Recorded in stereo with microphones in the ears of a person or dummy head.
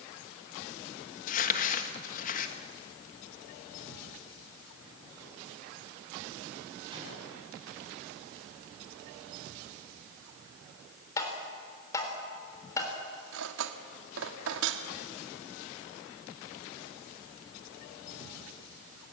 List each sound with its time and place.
1.3 s crumpling: 45° left (ahead or behind), 1.7 m
6.9 s a microwave: 25° right (ahead or behind), 7.5 m
11.2 s tapping: 20° left (ahead or behind), 3.5 m
13.3 s cutlery clinking: 75° right (ahead or behind), 1.5 m